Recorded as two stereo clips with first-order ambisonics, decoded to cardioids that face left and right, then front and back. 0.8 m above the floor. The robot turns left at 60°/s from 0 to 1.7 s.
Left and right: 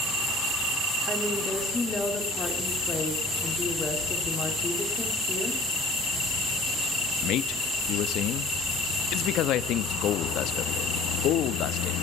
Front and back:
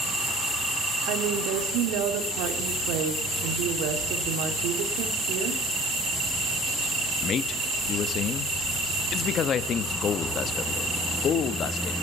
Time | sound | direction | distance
1.1 | a woman speaking | 160° right | 2 m
7.2 | a man speaking | 55° left | 0.8 m